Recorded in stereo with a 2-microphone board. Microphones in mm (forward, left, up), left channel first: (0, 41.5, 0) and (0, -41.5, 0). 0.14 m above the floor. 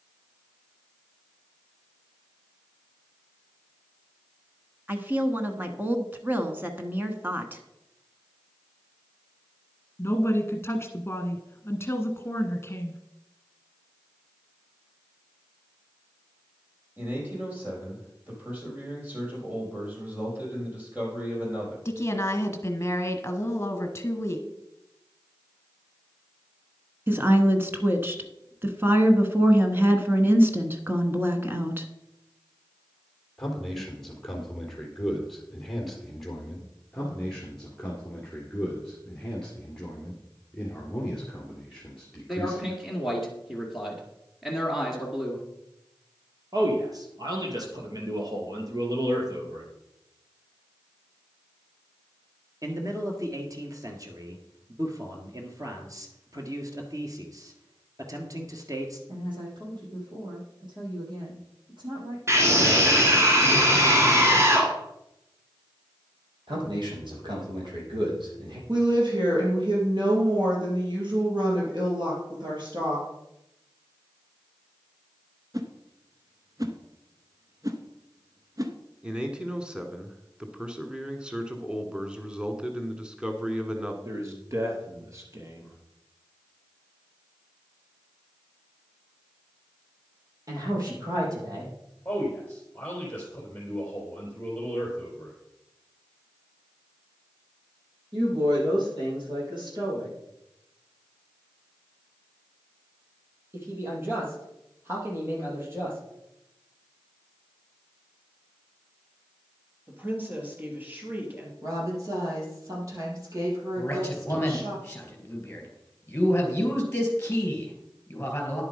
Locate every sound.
4.9 s a woman speaking: 25° right (ahead or behind), 1.1 m
10.0 s a woman speaking: 30° left (ahead or behind), 1.3 m
17.0 s a man speaking: 20° right (ahead or behind), 5.5 m
21.9 s a woman speaking: 30° left (ahead or behind), 1.4 m
27.1 s a woman speaking: 25° right (ahead or behind), 1.2 m
33.4 s a man speaking: 5° left (ahead or behind), 4 m
36.9 s a man speaking: 5° left (ahead or behind), 2.5 m
42.3 s a man speaking: centre (ahead or behind), 2 m
46.5 s a man speaking: 50° right (ahead or behind), 3 m
52.6 s a man speaking: 45° right (ahead or behind), 2 m
59.1 s a woman speaking: 60° right (ahead or behind), 5.5 m
62.3 s a scream: 35° right (ahead or behind), 2.0 m
66.5 s a man speaking: 70° right (ahead or behind), 5 m
68.7 s a woman speaking: 65° right (ahead or behind), 3.5 m
75.5 s a whoosh: 45° right (ahead or behind), 0.9 m
79.0 s a man speaking: 10° right (ahead or behind), 1.2 m
84.0 s a man speaking: 40° right (ahead or behind), 2.5 m
90.5 s a man speaking: 45° right (ahead or behind), 4.5 m
92.0 s a man speaking: 15° left (ahead or behind), 3.5 m
98.1 s a woman speaking: 65° right (ahead or behind), 6.5 m
103.5 s a man speaking: 30° right (ahead or behind), 3 m
109.9 s a woman speaking: 25° right (ahead or behind), 3.5 m
111.6 s a woman speaking: 40° right (ahead or behind), 5 m
113.8 s a man speaking: 20° left (ahead or behind), 3.5 m